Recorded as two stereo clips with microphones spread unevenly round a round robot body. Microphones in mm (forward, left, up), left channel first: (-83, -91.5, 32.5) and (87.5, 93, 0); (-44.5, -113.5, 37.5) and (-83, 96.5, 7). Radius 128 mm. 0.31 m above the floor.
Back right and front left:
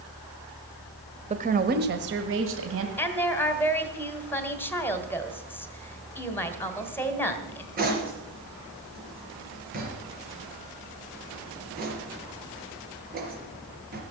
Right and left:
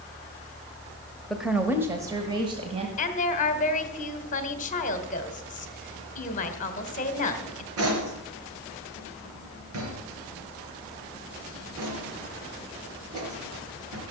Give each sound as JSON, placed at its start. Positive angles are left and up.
{"t": 1.3, "sound": "a woman speaking", "azimuth_deg": 20, "distance_m": 1.0}
{"t": 3.0, "sound": "a woman speaking", "azimuth_deg": -45, "distance_m": 1.4}
{"t": 7.8, "sound": "cutlery clinking", "azimuth_deg": 105, "distance_m": 3.5}